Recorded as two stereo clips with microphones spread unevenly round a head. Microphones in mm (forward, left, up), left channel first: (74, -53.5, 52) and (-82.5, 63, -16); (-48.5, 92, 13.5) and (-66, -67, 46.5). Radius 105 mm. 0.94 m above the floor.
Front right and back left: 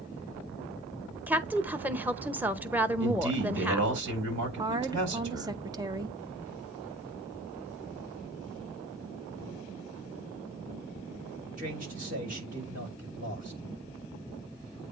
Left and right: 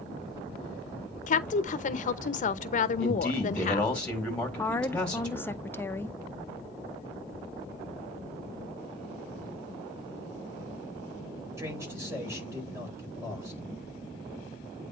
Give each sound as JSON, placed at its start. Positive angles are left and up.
{"t": 1.3, "sound": "a woman speaking", "azimuth_deg": 75, "distance_m": 0.8}
{"t": 3.0, "sound": "a man speaking", "azimuth_deg": 165, "distance_m": 4.0}
{"t": 4.6, "sound": "a woman speaking", "azimuth_deg": 135, "distance_m": 0.8}
{"t": 11.6, "sound": "a man speaking", "azimuth_deg": -170, "distance_m": 5.5}